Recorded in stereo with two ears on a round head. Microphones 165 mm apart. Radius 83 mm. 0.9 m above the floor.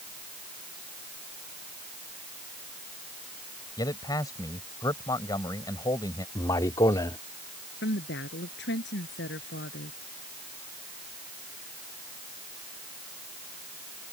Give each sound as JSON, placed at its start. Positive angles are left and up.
{"t": 3.8, "sound": "a man speaking", "side_deg": 20}
{"t": 6.3, "sound": "a man speaking", "side_deg": 20}
{"t": 7.8, "sound": "a woman speaking", "side_deg": 65}